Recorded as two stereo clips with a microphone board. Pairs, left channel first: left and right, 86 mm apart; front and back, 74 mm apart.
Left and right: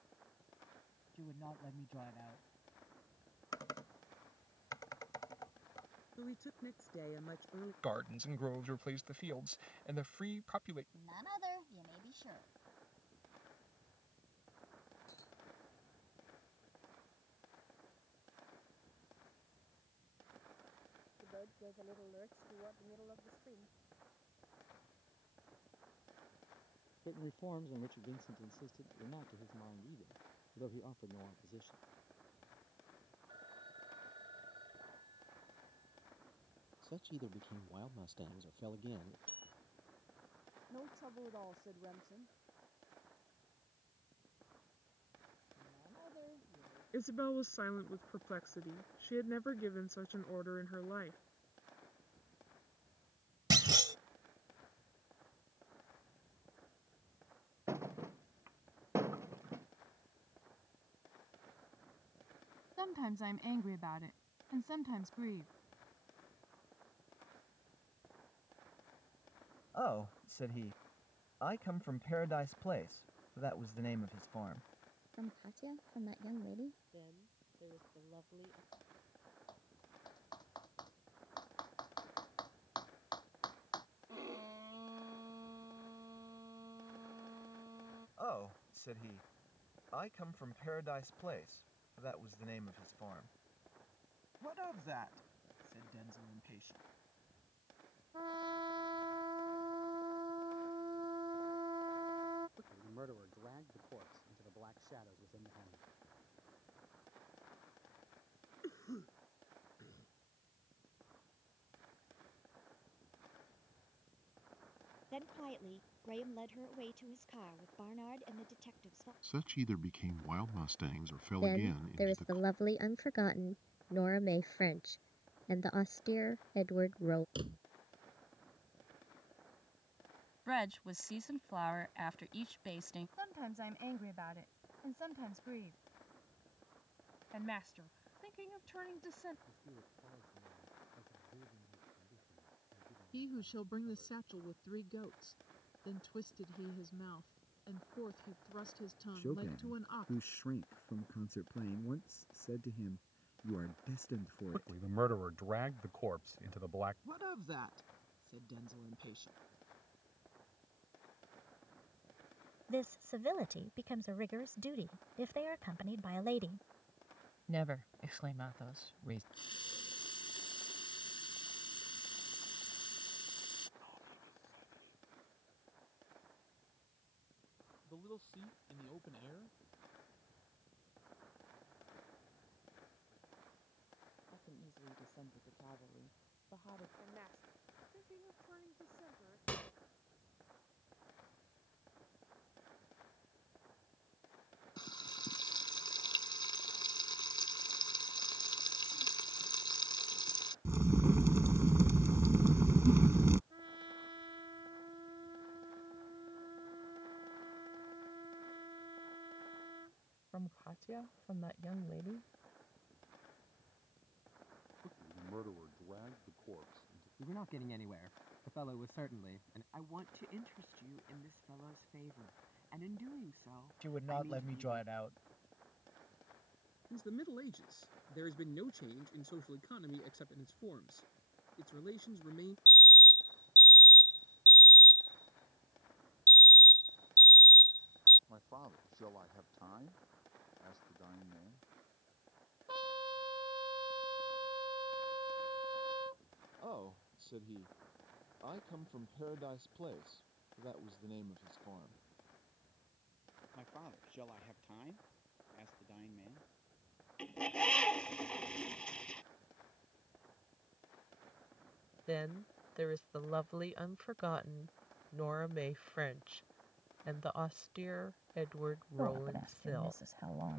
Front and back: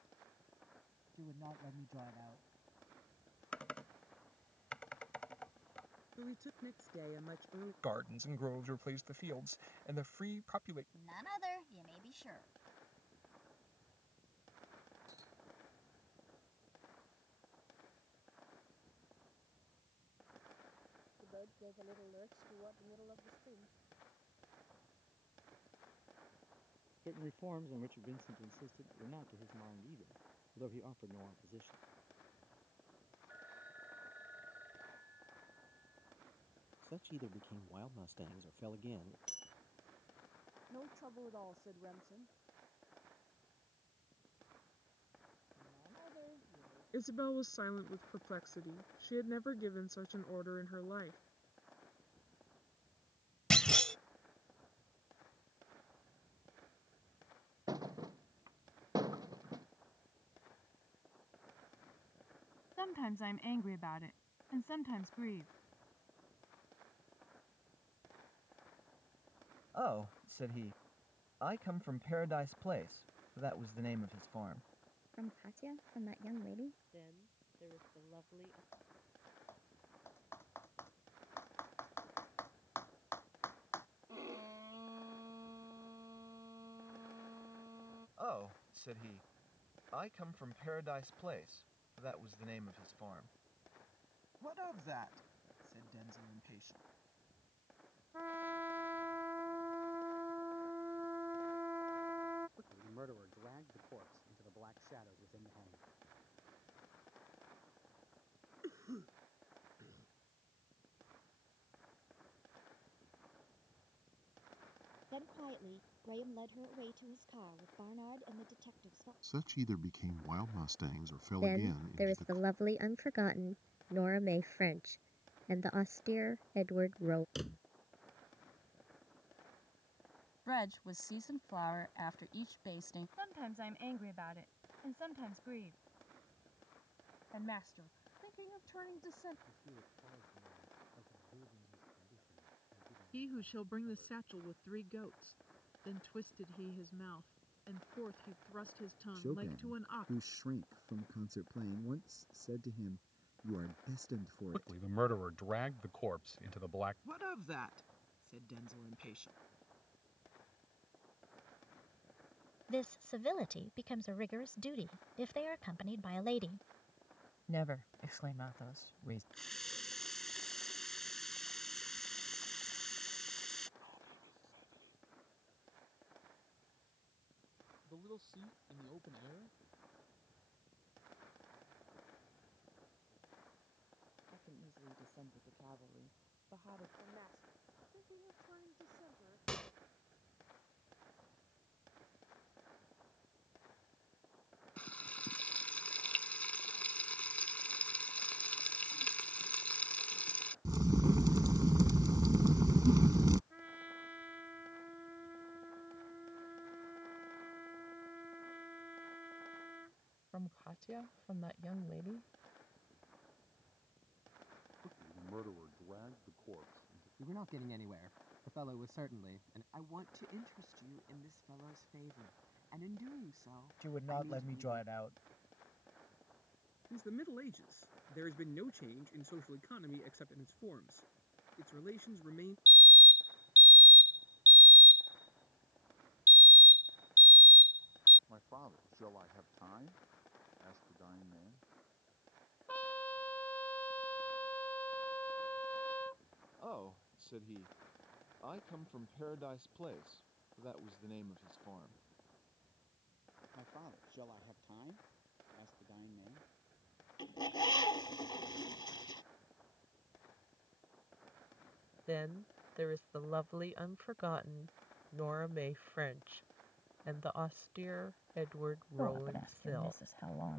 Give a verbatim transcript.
She would not let me drive out. So we took next day a much earlier... Gardens and groves replaced the fields, and the free population... None other, you may be sure. The boat gave a little lurch toward the middle of the stream. Certain reforms on which Vincent insisted were not to his mind either, although he offered no opposition. Such either became wild mustangs or fell again. No trouble at all, said Remsen. Isabel was silent with perplexity. She had never given such an order in her life. Sometimes I am angry about it, and sometimes grieved. Oh, said he, I come from Paradise Place, for that was the name of his farm. From Katya? From that young lady? Then there is the lovely... Oh, said he, I come from Paradise Place, for that was the name of his farm. What of that? Said Denzil impatiently. Quickly, the murderer dragged the corpse into the black shadow within the home. Then quietly, Graham led her away to his car with Barnard and the detectives. Such either became wild mustangs or fell then again into there is the, the lovely, unforgotten Nora May French and the austere Edward Rowe. Dredge was seasoned flour after each basting. Sometimes I'm angry about it, and sometimes grieved. And Master, thinking of turning to sin. He who shall bring the satchel with three goats. Then twisted he his mouth, and forth he thrust his tongue Chopin, like to an ox. Who shrank from concert playing, once said to him, "You are destined for Quickly, it." Quickly, the murderer dragged the corpse into the black... What of that? Said Denzil impatiently. This civility becomes a rigorous duty if they are accompanied by a lady. Never, exclaimed Athos, raised... The little seat in the open air? I can easily descend with the cavalry. The hottest and Master, thinking of turning to center. From Katya? From that young lady? Quickly, the murderer dragged the corpse into... We were not getting anywhere. The fellow was certainly... And I want to interest you in this fellow's favor, and in doing so... She would not let me draw it out. Since the Middle Ages, there has been no change in social economy except in its forms. Its relations remain... My father, shall I have time? Asked the dying man. Oh, said he, I come from Paradise Place, for that was the name of his farm. My father, shall I have time? Asked the dying man. Then there is the lovely, unforgotten Nora May French and the austere Edward Rowland Sill. Missus How long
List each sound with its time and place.
1.1 s a man speaking: 160° left
3.5 s typing on a keyboard: 70° left
6.2 s a woman speaking: 140° left
7.8 s a man speaking: 155° right
10.9 s a woman speaking: 95° right
15.1 s a clink: 140° left
21.2 s a woman speaking: 155° right
27.1 s a man speaking: 120° left
33.3 s a phone ringing: 110° right
36.8 s a man speaking: 120° right
39.3 s a bell: 100° left
40.7 s a woman speaking: 135° right
45.6 s a woman speaking: 135° right
46.9 s a woman speaking: 30° left
53.5 s a clunk: 75° right
57.7 s a thud: 150° right
62.8 s a woman speaking: 55° right
69.7 s a man speaking: 140° left
75.2 s a woman speaking: 125° right
76.9 s a woman speaking: 110° right
78.7 s typing on a keyboard: 55° left
84.1 s a violin: 140° right
88.2 s a man speaking: 130° left
94.4 s a woman speaking: 145° right
98.1 s a trumpet: 115° right
102.6 s a man speaking: 135° right
108.6 s a cough: 140° left
115.1 s a woman speaking: 175° left
119.2 s a man speaking: 165° right
121.4 s a woman speaking: 135° left
127.3 s a drawer: 95° right
130.5 s a woman speaking: 5° right
133.2 s a woman speaking: 130° right
137.3 s a woman speaking: straight ahead
139.5 s a man speaking: 135° right
143.1 s a woman speaking: 70° left
149.2 s a man speaking: 150° left
154.5 s a man speaking: 75° right
157.1 s a woman speaking: 105° right
162.7 s a woman speaking: 60° right
167.5 s a woman speaking: 25° right
169.3 s a running tap: 85° left
173.8 s whispering: 140° right
177.9 s a man speaking: 165° left
184.3 s a woman speaking: 135° left
187.0 s a woman speaking: 155° right
189.5 s a microwave: 55° left
194.8 s frying: 70° left
200.7 s a crack: 145° right
203.5 s a trumpet: 110° right
210.3 s a woman speaking: 70° left
214.8 s a man speaking: 130° right
217.2 s a man speaking: 150° left
219.7 s a woman speaking: 150° right
223.8 s a man speaking: 20° left
226.9 s a man speaking: 55° left
232.7 s a fire alarm: 120° right
238.3 s a man speaking: 135° right
242.7 s a trumpet: 65° right
246.6 s a man speaking: 105° right
253.6 s a man speaking: 170° right
257.2 s a bird: 10° left
262.1 s a woman speaking: 155° right
269.0 s a woman speaking: 45° right